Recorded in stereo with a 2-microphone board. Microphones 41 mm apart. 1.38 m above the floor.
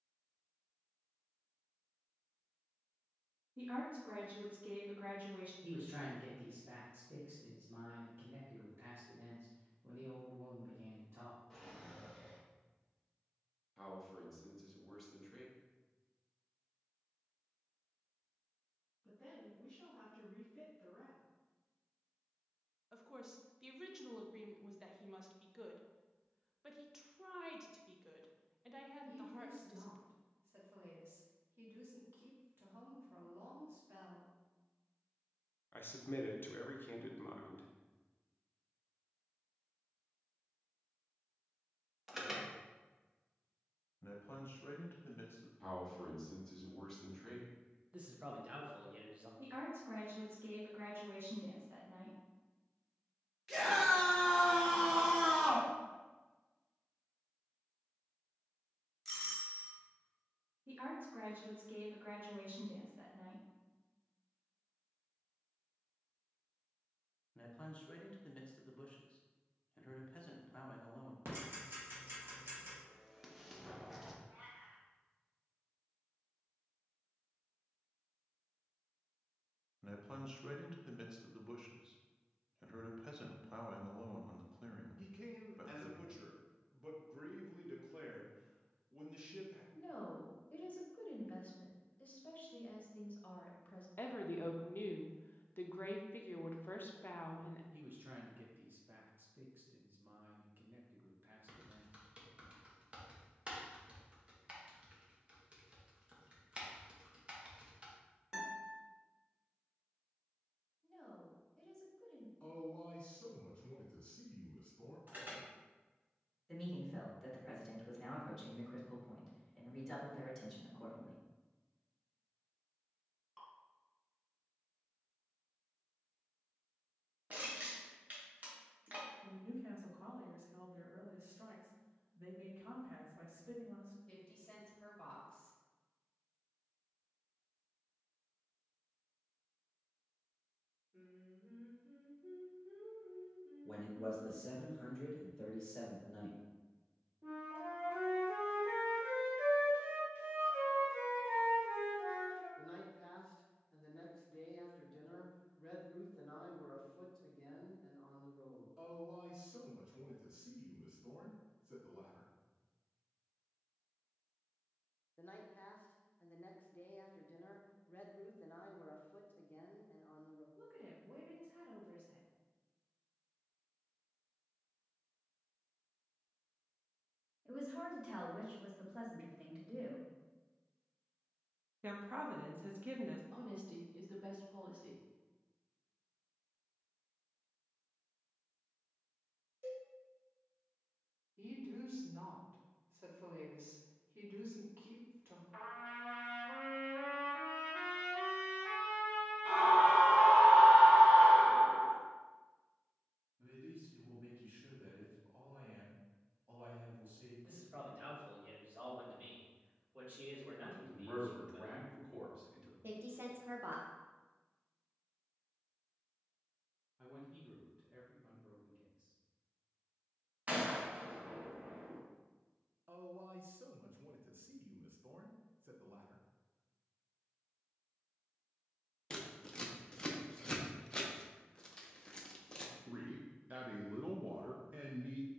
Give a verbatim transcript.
The arts graduates gave a graduation. He was trying to get these facts fixed in his mind and connected with past events when the old woman began to talk. How, for instance, is it worse than trading? But then we shall have to refit the ram. Of course, the original agreement was that he must be good. But he tried to be good, and I hadn't the heart to disappoint. He is not, said Philetus. He doesn't keep to home for a long spell. I submit it to every candid mind. And I plunged straight into the midst of... How, for instance, is it worse than trading? This is probably doubtful, yet it is... The arts graduates gave a graduation dance that night. Gah! The arts graduates gave a graduation dance that night. And I plunged right into the midst of the bushes, and heard a peasant plowing alone. And I plunged right into the midst of the bushes, and heard a peasant plowing alone on the clearing. He came as a butcher, but gravely declared, when the ship... No, it is a good investment, especially as things are at present. Ever the oak knew, the gray figure would first bow and... He was trying to get these facts fixed in his mind and connected with past events. No, it is a good in... Oh, I so much wanted to see you, Miss Thorpe. The meeting felt that the president was now approaching the critical point and redoubled their attention accordingly. When the Newcastle colliers held their earliest strikes, they made compacts by spitting on... Fifty cents per box. When it was the seven hundred and thirty-seventh night, the night passed, and the next day after dinner, Redruth and I were afoot again and on the road. Oh, I so much wanted to see you, Miss Thorne, said the latter. The night passed, and the next day after dinner, Redruth and I were afoot again and on the road. Look at him, waving his hat over his head. It was hard to tell which was the pleasanter thing to do. Their providence has given us... Honesty is the best policy. He does not, said Philetus. He doesn't keep to... At least it will make you sure that if all I am, all I have will save... This is probably doubtful, yet it is all one to me. What she is were nothing to me. The murderer dragged the corpse into the... Fifty cents per box. I went eagerly to every unbroken case. Oh, I so much wanted to see you, Miss Thorne, said the latter. Three, add a little water and knead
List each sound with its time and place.
3.6 s a woman speaking: 40° right (ahead or behind), 1.9 m
5.6 s a man speaking: 70° right (ahead or behind), 1.6 m
11.5 s a drawer: centre (ahead or behind), 1.4 m
13.8 s a man speaking: centre (ahead or behind), 1.1 m
19.0 s a woman speaking: 10° left (ahead or behind), 1.7 m
22.9 s a woman speaking: 10° right (ahead or behind), 0.6 m
29.0 s a woman speaking: 85° right, 1.3 m
35.7 s a man speaking: 60° left (ahead or behind), 0.6 m
42.1 s an alarm: 10° right (ahead or behind), 0.9 m
44.0 s a man speaking: 75° left (ahead or behind), 0.8 m
45.6 s a man speaking: 5° left (ahead or behind), 2.0 m
47.9 s a man speaking: 30° right (ahead or behind), 0.6 m
49.4 s a woman speaking: 75° right (ahead or behind), 1.0 m
53.5 s a scream: 10° right (ahead or behind), 1.5 m
59.0 s a doorbell: 5° right (ahead or behind), 1.1 m
60.7 s a woman speaking: 55° right (ahead or behind), 1.2 m
67.3 s a man speaking: 30° left (ahead or behind), 0.6 m
71.2 s ticking: 80° right, 1.3 m
72.9 s an explosion: 5° right (ahead or behind), 0.6 m
74.3 s a cat meowing: 45° right (ahead or behind), 1.6 m
79.8 s a man speaking: 15° right (ahead or behind), 0.6 m
85.0 s a man speaking: 20° right (ahead or behind), 0.8 m
89.7 s a woman speaking: 40° left (ahead or behind), 1.1 m
94.0 s a woman speaking: 55° left (ahead or behind), 0.5 m
97.7 s a man speaking: 55° right (ahead or behind), 1.0 m
101.5 s typing on a keyboard: 30° right (ahead or behind), 0.9 m
108.3 s a guitar: 15° right (ahead or behind), 2 m
110.8 s a woman speaking: 5° left (ahead or behind), 1.9 m
112.4 s a man speaking: 25° left (ahead or behind), 2 m
115.1 s an alarm: 55° right (ahead or behind), 1.7 m
116.5 s a man speaking: centre (ahead or behind), 1.4 m
123.4 s dripping: centre (ahead or behind), 2 m
127.3 s crushing: 40° right (ahead or behind), 1.1 m
129.2 s a woman speaking: 75° right (ahead or behind), 1.4 m
134.1 s a woman speaking: 20° left (ahead or behind), 1.8 m
140.9 s singing: 60° right (ahead or behind), 1.7 m
143.6 s a man speaking: 10° left (ahead or behind), 1.9 m
147.2 s a flute: 60° right (ahead or behind), 1.7 m
152.6 s a man speaking: 15° left (ahead or behind), 1.2 m
158.8 s a man speaking: 20° right (ahead or behind), 1.9 m
165.2 s a man speaking: 45° left (ahead or behind), 0.7 m
170.6 s a woman speaking: 55° right (ahead or behind), 0.7 m
177.4 s a woman speaking: 20° right (ahead or behind), 1.7 m
181.8 s a woman speaking: 55° right (ahead or behind), 0.6 m
183.3 s a woman speaking: 35° right (ahead or behind), 1.3 m
189.6 s a cowbell: 70° right (ahead or behind), 1.2 m
191.4 s a woman speaking: 75° right (ahead or behind), 1.4 m
195.5 s a trumpet: 15° right (ahead or behind), 1.4 m
199.4 s a scream: 40° right (ahead or behind), 1.6 m
203.4 s a man speaking: 60° right (ahead or behind), 1.7 m
207.4 s a man speaking: 50° right (ahead or behind), 2 m
210.6 s a man speaking: 25° right (ahead or behind), 1.6 m
212.8 s a woman speaking: 65° right (ahead or behind), 0.8 m
217.0 s a man speaking: 25° right (ahead or behind), 0.9 m
220.5 s a gunshot: 35° right (ahead or behind), 0.9 m
222.9 s a man speaking: 60° right (ahead or behind), 0.6 m
229.1 s scissors: 20° left (ahead or behind), 0.6 m
232.9 s a man speaking: 45° right (ahead or behind), 0.5 m